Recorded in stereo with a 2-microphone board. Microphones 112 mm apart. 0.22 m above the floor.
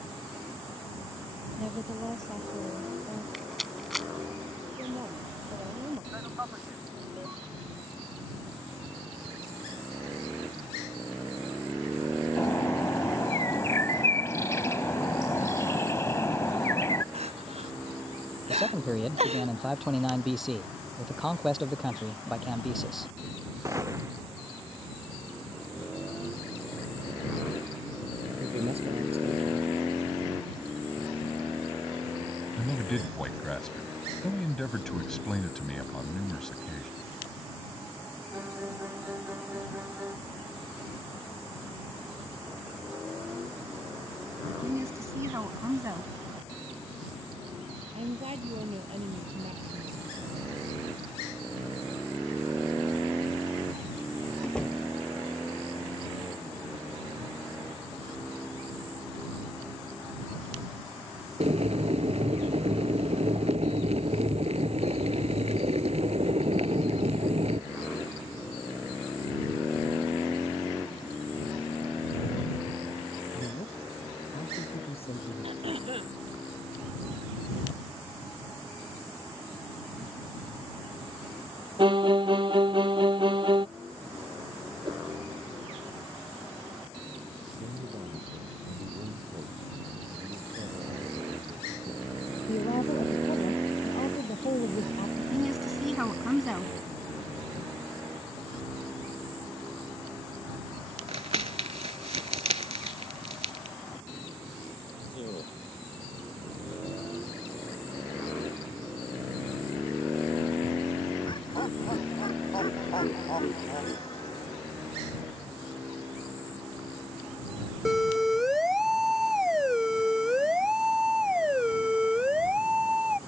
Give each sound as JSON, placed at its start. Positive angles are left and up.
{"t": 1.6, "sound": "a woman speaking", "side_deg": 0}
{"t": 3.3, "sound": "a rattle", "side_deg": 0}
{"t": 4.8, "sound": "a woman speaking", "side_deg": -25}
{"t": 6.1, "sound": "a man speaking", "side_deg": -20}
{"t": 12.4, "sound": "a bird", "side_deg": 25}
{"t": 17.1, "sound": "crying", "side_deg": -65}
{"t": 18.5, "sound": "a man speaking", "side_deg": -5}
{"t": 23.6, "sound": "a gunshot", "side_deg": -25}
{"t": 28.3, "sound": "a man speaking", "side_deg": -65}
{"t": 32.6, "sound": "a man speaking", "side_deg": 5}
{"t": 38.3, "sound": "a violin", "side_deg": -20}
{"t": 44.5, "sound": "a woman speaking", "side_deg": -25}
{"t": 47.9, "sound": "a woman speaking", "side_deg": -60}
{"t": 54.4, "sound": "a door slam", "side_deg": 10}
{"t": 61.4, "sound": "boiling", "side_deg": -70}
{"t": 73.3, "sound": "a man speaking", "side_deg": 60}
{"t": 75.4, "sound": "throat clearing", "side_deg": -55}
{"t": 81.8, "sound": "a violin", "side_deg": -50}
{"t": 84.8, "sound": "a whoosh", "side_deg": -45}
{"t": 87.5, "sound": "a man speaking", "side_deg": -45}
{"t": 92.5, "sound": "a woman speaking", "side_deg": 65}
{"t": 95.2, "sound": "a woman speaking", "side_deg": 0}
{"t": 101.1, "sound": "crumpling", "side_deg": -70}
{"t": 105.1, "sound": "a man speaking", "side_deg": 50}
{"t": 111.2, "sound": "laughter", "side_deg": 45}
{"t": 117.8, "sound": "a siren", "side_deg": 0}